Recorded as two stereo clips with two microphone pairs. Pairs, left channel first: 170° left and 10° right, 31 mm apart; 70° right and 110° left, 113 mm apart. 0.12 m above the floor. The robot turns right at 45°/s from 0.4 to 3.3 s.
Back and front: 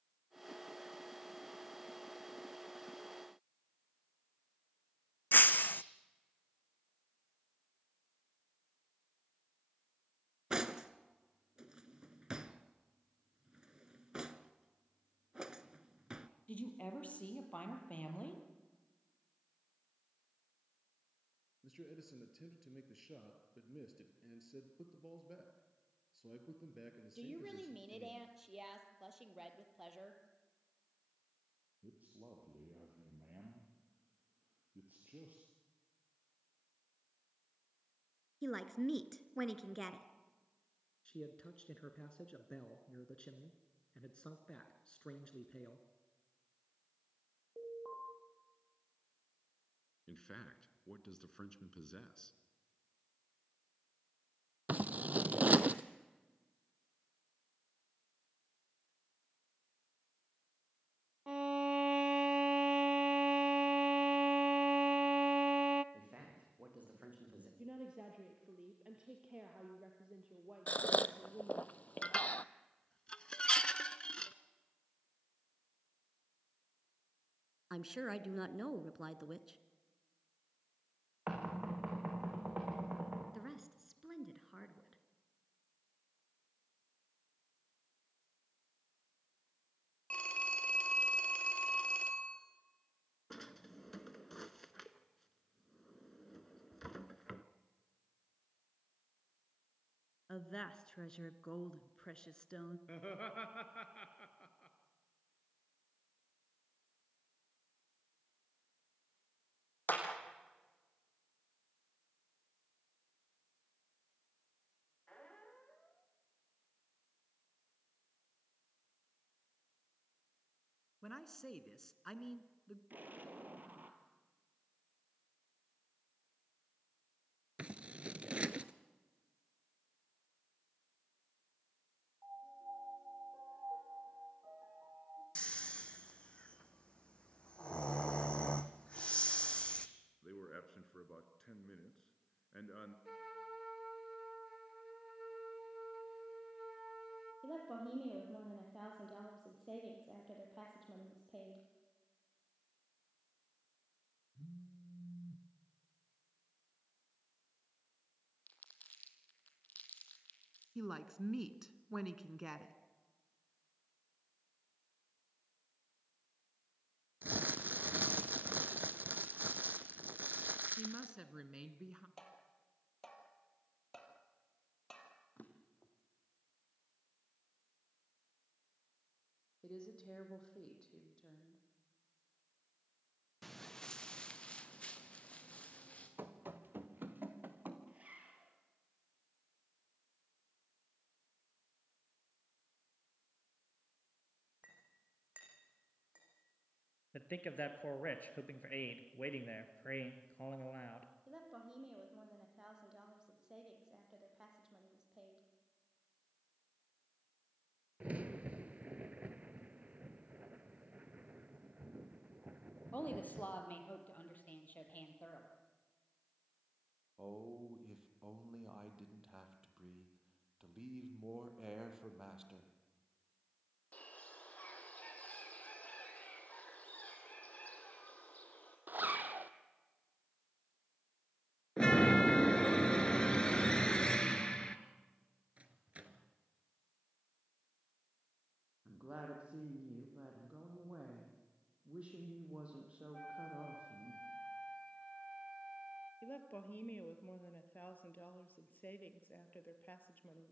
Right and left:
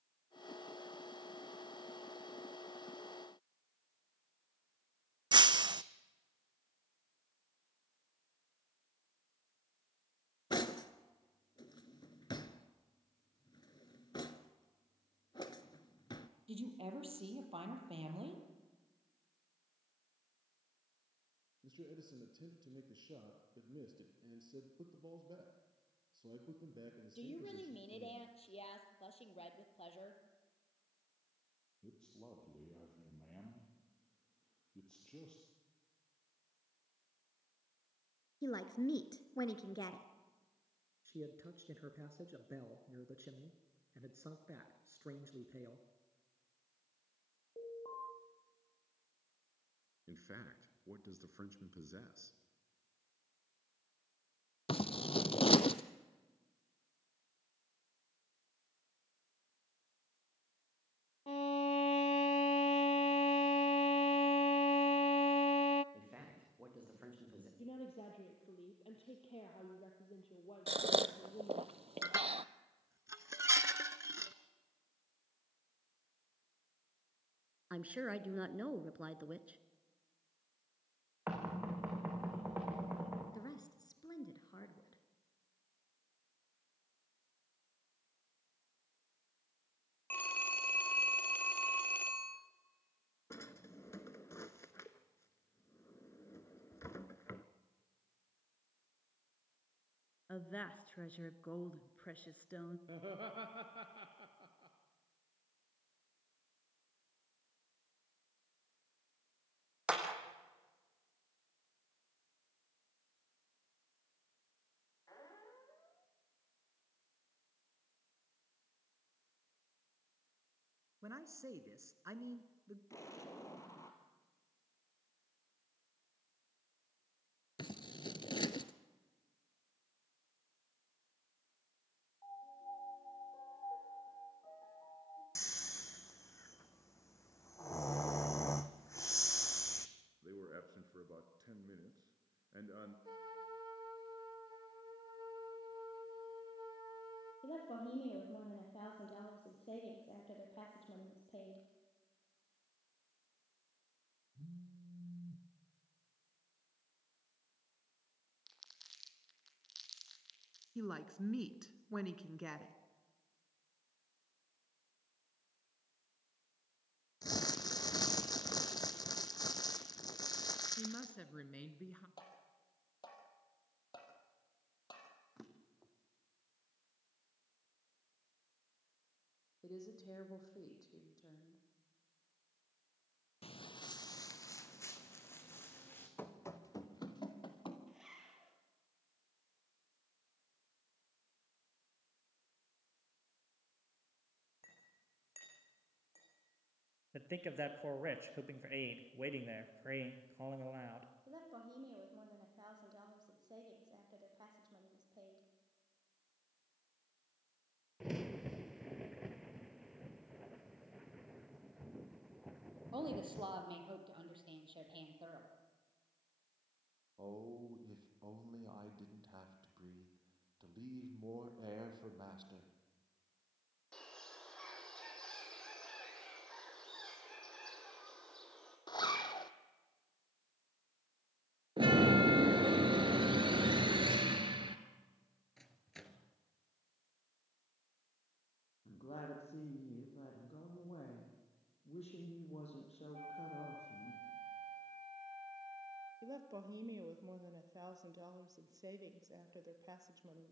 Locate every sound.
5.3 s breaking glass: 155° left, 0.6 m
10.5 s cutlery clinking: 60° right, 0.9 m
16.5 s a woman speaking: 130° left, 4 m
21.6 s a man speaking: 70° left, 2.5 m
27.1 s a woman speaking: 85° right, 3 m
31.8 s a man speaking: 15° left, 3 m
38.4 s a woman speaking: 100° right, 1.4 m
41.0 s a man speaking: 150° left, 1.5 m
47.6 s an alarm: 95° right, 5.5 m
50.1 s a man speaking: 120° left, 1.4 m
54.7 s scissors: 40° right, 0.8 m
61.3 s a violin: 65° right, 0.5 m
65.9 s a man speaking: 35° left, 7.5 m
67.6 s a woman speaking: 60° right, 2.5 m
70.7 s a gasp: 130° left, 0.7 m
72.0 s dishes clattering: 140° left, 0.9 m
77.7 s a woman speaking: 55° left, 1.1 m
81.3 s knocking: 40° left, 6 m
83.3 s a woman speaking: 85° right, 2.0 m
90.1 s a phone ringing: 140° right, 2 m
93.3 s a drawer: 110° right, 0.9 m
100.3 s a woman speaking: 140° right, 1.3 m
102.9 s laughter: 125° left, 2.5 m
109.9 s a clap: 170° right, 4.5 m
115.1 s a squeak: 130° right, 4 m
121.0 s a man speaking: 110° left, 1.4 m
122.9 s an explosion: 10° right, 2 m
127.6 s scissors: 40° right, 0.8 m
132.2 s a piano: 15° right, 4.5 m
135.3 s snoring: 135° right, 1.4 m
140.2 s a man speaking: 110° left, 1.5 m
143.1 s a trumpet: 75° left, 2.5 m
147.4 s a woman speaking: 95° right, 4 m
154.3 s a phone buzzing: 115° left, 1.4 m
158.5 s crumpling: 160° right, 2 m
160.8 s a woman speaking: 35° left, 1.3 m
167.2 s crumpling: 15° right, 0.9 m
170.8 s a woman speaking: 5° right, 1.3 m
172.2 s tapping: 115° right, 4 m
175.4 s a drawer: 160° right, 2.5 m
179.6 s a woman speaking: 125° right, 4.5 m
183.4 s footsteps: 100° right, 1.0 m; by 186.1 s 140° right, 4.5 m
186.2 s running footsteps: 5° left, 2 m; by 187.8 s 30° right, 3 m
187.9 s a zipper: 25° left, 3.5 m
194.6 s a clink: 50° right, 6 m
197.1 s a man speaking: 170° left, 1.8 m
201.3 s a woman speaking: 60° left, 6 m
208.0 s a crack: 25° left, 0.8 m
212.9 s a woman speaking: 145° left, 4.5 m
217.2 s a man speaking: 65° left, 3.5 m
223.9 s a bird: 155° right, 3.5 m
228.9 s a zipper: 20° right, 1.2 m
231.8 s a chime: 120° left, 1.7 m
235.6 s a microwave: 15° left, 1.8 m
238.8 s a woman speaking: 60° right, 5 m
243.1 s a flute: 105° left, 5 m
246.2 s a woman speaking: 160° left, 2.5 m